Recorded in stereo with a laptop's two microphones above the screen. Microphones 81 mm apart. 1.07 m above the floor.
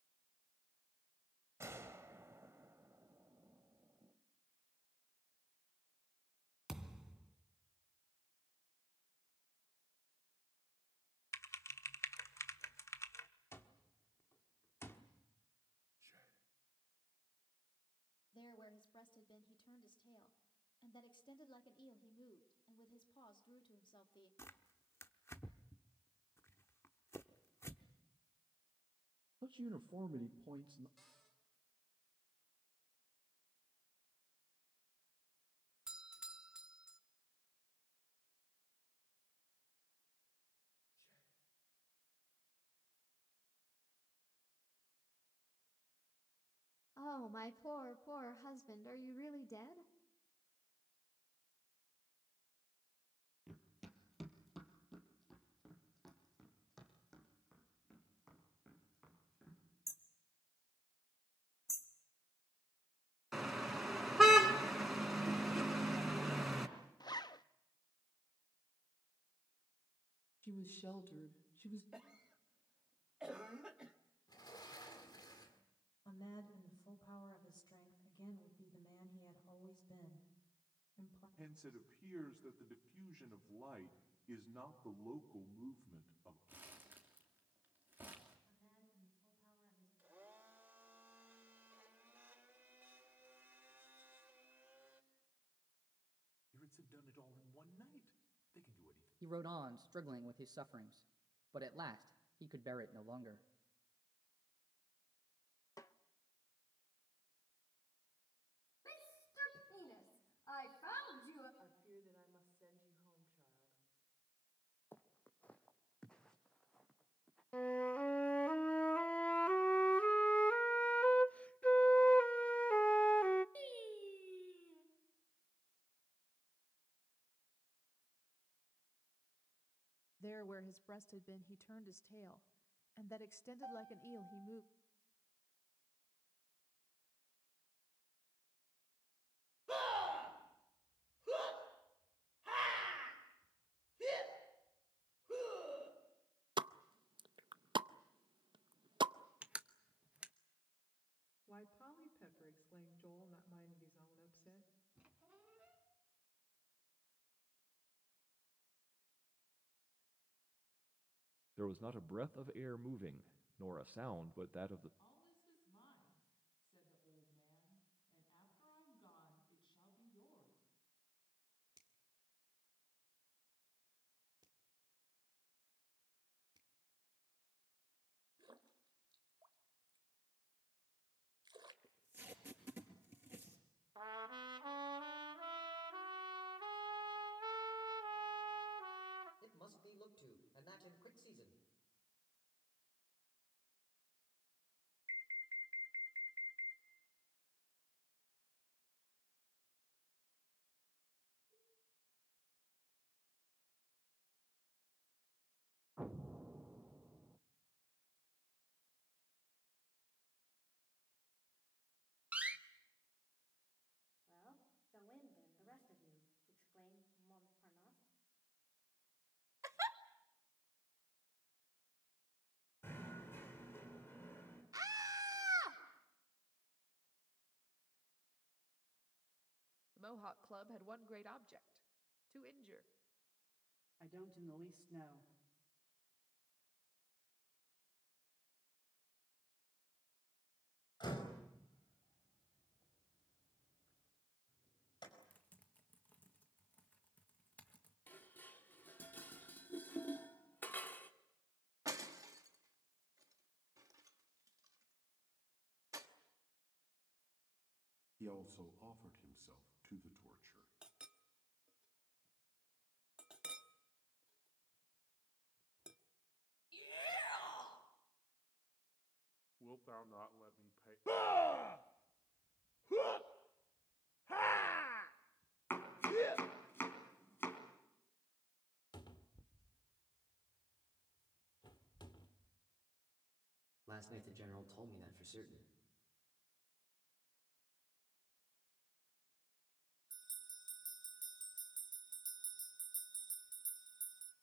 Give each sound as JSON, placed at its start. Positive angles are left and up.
{"t": 1.6, "sound": "a gunshot", "side_deg": -35, "distance_m": 1.2}
{"t": 6.7, "sound": "a thud", "side_deg": -5, "distance_m": 2.5}
{"t": 11.3, "sound": "typing on a keyboard", "side_deg": 40, "distance_m": 1.1}
{"t": 13.5, "sound": "an alarm clock", "side_deg": 30, "distance_m": 1.4}
{"t": 16.0, "sound": "whispering", "side_deg": -35, "distance_m": 1.5}
{"t": 18.3, "sound": "a woman speaking", "side_deg": 75, "distance_m": 1.9}
{"t": 24.4, "sound": "tearing paper", "side_deg": 30, "distance_m": 0.9}
{"t": 29.4, "sound": "a man speaking", "side_deg": -75, "distance_m": 1.0}
{"t": 31.0, "sound": "a cupboard door", "side_deg": 0, "distance_m": 3.5}
{"t": 35.9, "sound": "a doorbell", "side_deg": -10, "distance_m": 0.9}
{"t": 41.0, "sound": "whispering", "side_deg": 40, "distance_m": 5.0}
{"t": 47.0, "sound": "a woman speaking", "side_deg": 40, "distance_m": 1.4}
{"t": 53.5, "sound": "running footsteps", "side_deg": 0, "distance_m": 1.7}
{"t": 59.9, "sound": "hammering", "side_deg": 45, "distance_m": 1.9}
{"t": 63.3, "sound": "a car horn", "side_deg": -5, "distance_m": 4.5}
{"t": 67.0, "sound": "a zipper", "side_deg": 60, "distance_m": 0.6}
{"t": 70.4, "sound": "a woman speaking", "side_deg": 25, "distance_m": 1.7}
{"t": 71.9, "sound": "a cough", "side_deg": -10, "distance_m": 1.6}
{"t": 74.3, "sound": "a sliding door", "side_deg": 55, "distance_m": 2.0}
{"t": 76.0, "sound": "a woman speaking", "side_deg": 65, "distance_m": 5.0}
{"t": 81.4, "sound": "a man speaking", "side_deg": -10, "distance_m": 2.5}
{"t": 86.5, "sound": "crumpling", "side_deg": -25, "distance_m": 3.0}
{"t": 88.5, "sound": "a woman speaking", "side_deg": 0, "distance_m": 9.5}
{"t": 90.0, "sound": "a blender", "side_deg": -20, "distance_m": 5.5}
{"t": 96.5, "sound": "a man speaking", "side_deg": 30, "distance_m": 3.0}
{"t": 99.2, "sound": "a man speaking", "side_deg": -55, "distance_m": 0.6}
{"t": 105.8, "sound": "a snare drum", "side_deg": 40, "distance_m": 0.8}
{"t": 108.8, "sound": "a shout", "side_deg": 50, "distance_m": 4.0}
{"t": 111.6, "sound": "a woman speaking", "side_deg": -25, "distance_m": 3.0}
{"t": 114.9, "sound": "footsteps", "side_deg": 25, "distance_m": 1.9}
{"t": 117.5, "sound": "a flute", "side_deg": 15, "distance_m": 0.6}
{"t": 123.5, "sound": "singing", "side_deg": 20, "distance_m": 3.5}
{"t": 130.2, "sound": "a woman speaking", "side_deg": 30, "distance_m": 0.8}
{"t": 133.6, "sound": "a piano", "side_deg": -35, "distance_m": 5.0}
{"t": 139.7, "sound": "a scream", "side_deg": -10, "distance_m": 5.0}
{"t": 146.6, "sound": "a pop", "side_deg": -75, "distance_m": 0.5}
{"t": 149.4, "sound": "crushing", "side_deg": -15, "distance_m": 1.0}
{"t": 151.5, "sound": "a woman speaking", "side_deg": 25, "distance_m": 3.0}
{"t": 154.9, "sound": "a squeak", "side_deg": -15, "distance_m": 4.0}
{"t": 161.6, "sound": "a man speaking", "side_deg": -20, "distance_m": 0.6}
{"t": 165.0, "sound": "a woman speaking", "side_deg": 80, "distance_m": 9.5}
{"t": 171.8, "sound": "a finger snap", "side_deg": -65, "distance_m": 1.9}
{"t": 178.4, "sound": "a splash", "side_deg": -65, "distance_m": 1.5}
{"t": 181.8, "sound": "tape being pulled", "side_deg": -20, "distance_m": 5.0}
{"t": 183.9, "sound": "a trumpet", "side_deg": -65, "distance_m": 1.4}
{"t": 189.4, "sound": "a man speaking", "side_deg": 70, "distance_m": 4.5}
{"t": 195.1, "sound": "an alarm", "side_deg": -50, "distance_m": 1.1}
{"t": 201.5, "sound": "a cowbell", "side_deg": 65, "distance_m": 9.0}
{"t": 206.0, "sound": "an explosion", "side_deg": -15, "distance_m": 0.6}
{"t": 212.3, "sound": "a door slam", "side_deg": -20, "distance_m": 0.9}
{"t": 214.3, "sound": "a woman speaking", "side_deg": 15, "distance_m": 3.5}
{"t": 219.6, "sound": "a giggle", "side_deg": -40, "distance_m": 0.9}
{"t": 222.8, "sound": "knocking", "side_deg": 30, "distance_m": 3.5}
{"t": 224.7, "sound": "a scream", "side_deg": -50, "distance_m": 3.0}
{"t": 230.0, "sound": "a woman speaking", "side_deg": -10, "distance_m": 1.2}
{"t": 234.0, "sound": "a man speaking", "side_deg": -15, "distance_m": 3.0}
{"t": 241.0, "sound": "a door slam", "side_deg": 65, "distance_m": 5.0}
{"t": 245.2, "sound": "typing on a keyboard", "side_deg": 20, "distance_m": 1.5}
{"t": 248.1, "sound": "dishes clattering", "side_deg": 25, "distance_m": 1.7}
{"t": 251.8, "sound": "breaking glass", "side_deg": -45, "distance_m": 1.2}
{"t": 258.2, "sound": "a man speaking", "side_deg": -35, "distance_m": 1.9}
{"t": 260.8, "sound": "a clink", "side_deg": -10, "distance_m": 1.1}
{"t": 266.7, "sound": "a shout", "side_deg": 75, "distance_m": 6.5}
{"t": 269.6, "sound": "a man speaking", "side_deg": 25, "distance_m": 0.9}
{"t": 271.1, "sound": "a scream", "side_deg": 30, "distance_m": 0.7}
{"t": 275.7, "sound": "chopping", "side_deg": 30, "distance_m": 4.0}
{"t": 278.9, "sound": "a cupboard door", "side_deg": 65, "distance_m": 1.3}
{"t": 283.9, "sound": "a man speaking", "side_deg": -40, "distance_m": 2.5}
{"t": 290.1, "sound": "a bell", "side_deg": -65, "distance_m": 2.0}